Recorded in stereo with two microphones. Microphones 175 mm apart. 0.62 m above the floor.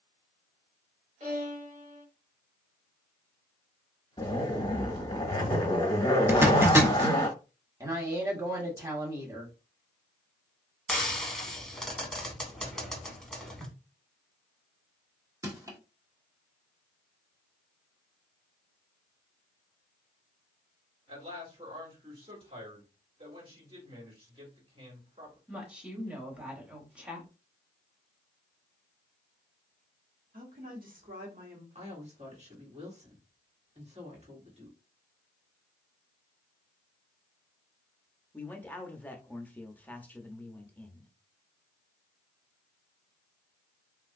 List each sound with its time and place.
1.2 s a violin: 45° right (ahead or behind), 1.5 m
4.2 s a zipper: 25° left (ahead or behind), 1.0 m
6.3 s a zipper: 15° right (ahead or behind), 0.6 m
7.8 s a woman speaking: 20° right (ahead or behind), 1.0 m
10.9 s frying: 5° left (ahead or behind), 1.0 m
15.4 s crushing: 20° right (ahead or behind), 1.4 m
21.1 s a man speaking: 30° right (ahead or behind), 1.9 m
25.5 s a woman speaking: 5° right (ahead or behind), 1.0 m
30.3 s a woman speaking: 55° right (ahead or behind), 1.3 m
31.8 s a woman speaking: 40° right (ahead or behind), 1.6 m
38.3 s a man speaking: 10° left (ahead or behind), 0.6 m